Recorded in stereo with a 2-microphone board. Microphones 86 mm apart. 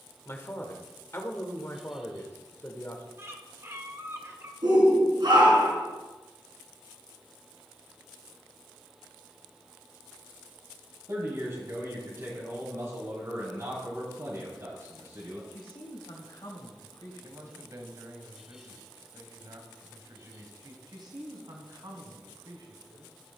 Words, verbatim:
My father. I wonder who my father is, said the ox. Ooh, ah! Thirty years ago, you could take an old muzzle loader and knock over plenty of ducks in the city. He seems uncommonly creepy. It must have been during his visit. She seems uncommonly creepy.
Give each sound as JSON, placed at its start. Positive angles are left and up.
{"t": 0.2, "sound": "a man speaking", "side_deg": 30, "distance_m": 1.4}
{"t": 3.2, "sound": "a bird", "side_deg": -35, "distance_m": 1.2}
{"t": 4.6, "sound": "a shout", "side_deg": -60, "distance_m": 4.0}
{"t": 11.1, "sound": "a man speaking", "side_deg": -45, "distance_m": 2.5}
{"t": 15.5, "sound": "a man speaking", "side_deg": 60, "distance_m": 2.5}
{"t": 17.2, "sound": "a man speaking", "side_deg": -45, "distance_m": 1.9}
{"t": 20.9, "sound": "a man speaking", "side_deg": -50, "distance_m": 2.5}